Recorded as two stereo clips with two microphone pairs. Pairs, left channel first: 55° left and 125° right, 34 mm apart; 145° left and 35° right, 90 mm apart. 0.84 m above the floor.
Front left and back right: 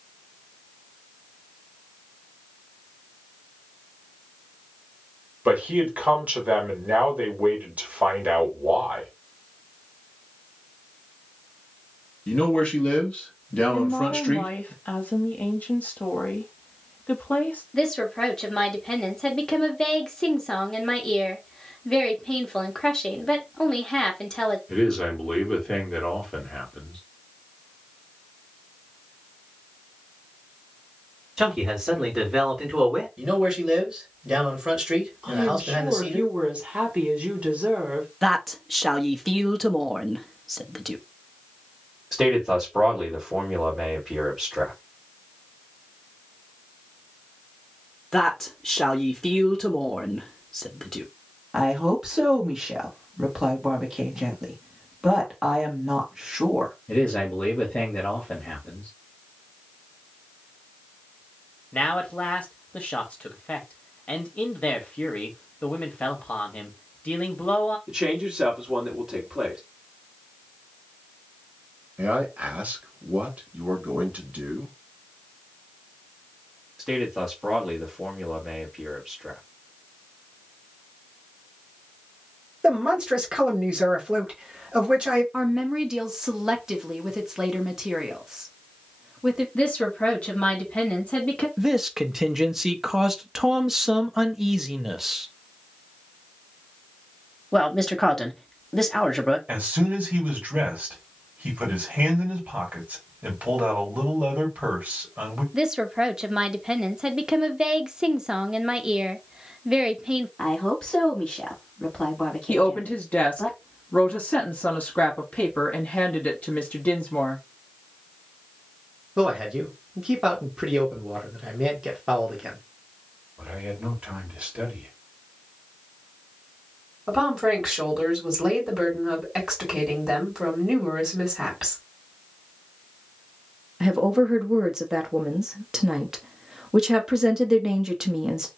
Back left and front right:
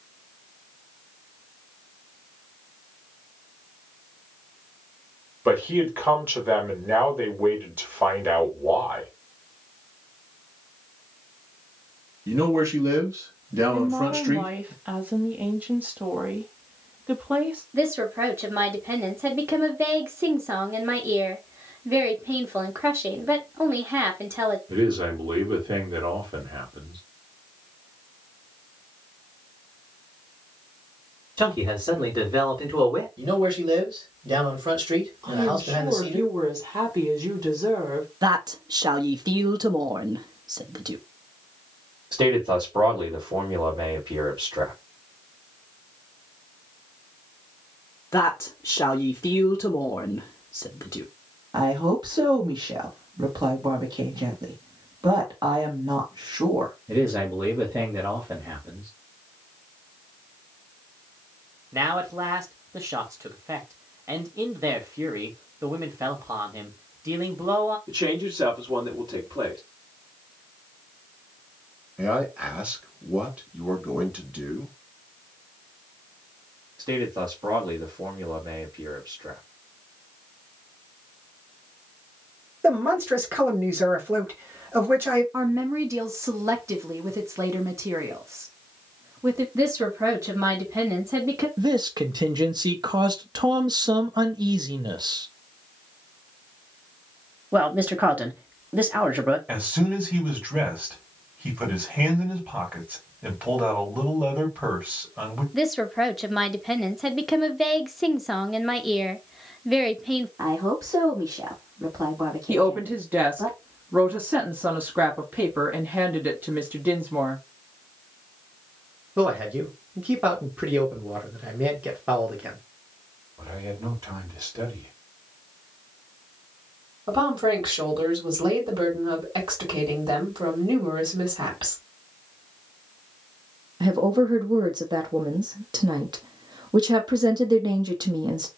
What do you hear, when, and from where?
5.5 s a man speaking: 100° right, 1.6 m
12.3 s a man speaking: 15° left, 1.4 m
13.7 s a woman speaking: 35° left, 0.8 m
17.7 s a woman speaking: 5° left, 1.0 m
24.7 s a man speaking: 15° right, 1.6 m
31.4 s a man speaking: 60° right, 2.5 m
33.2 s a man speaking: 55° right, 2.5 m
35.2 s a woman speaking: 75° right, 1.9 m
38.2 s a woman speaking: 30° right, 0.5 m
42.1 s a man speaking: 40° right, 1.9 m
48.1 s a woman speaking: 120° left, 0.5 m
51.5 s a woman speaking: 50° right, 1.5 m
56.9 s a man speaking: 20° left, 1.0 m
61.7 s a man speaking: 20° left, 1.0 m
67.9 s a man speaking: 55° right, 2 m
72.0 s a man speaking: 105° right, 1.3 m
76.8 s a man speaking: 40° right, 1.5 m
82.6 s a man speaking: 85° right, 1.3 m
85.3 s a woman speaking: 60° right, 0.9 m
89.5 s a woman speaking: 15° left, 1.4 m
91.6 s a man speaking: 45° right, 0.6 m
97.5 s a man speaking: 5° right, 0.7 m
99.5 s a man speaking: 100° right, 1.6 m
105.5 s a woman speaking: 120° right, 0.5 m
110.4 s a woman speaking: 5° left, 1.7 m
112.5 s a woman speaking: 30° left, 1.0 m
119.2 s a man speaking: 85° right, 0.9 m
123.4 s a man speaking: 70° right, 1.8 m
127.1 s a woman speaking: 50° right, 2.5 m
133.8 s a woman speaking: 55° right, 0.8 m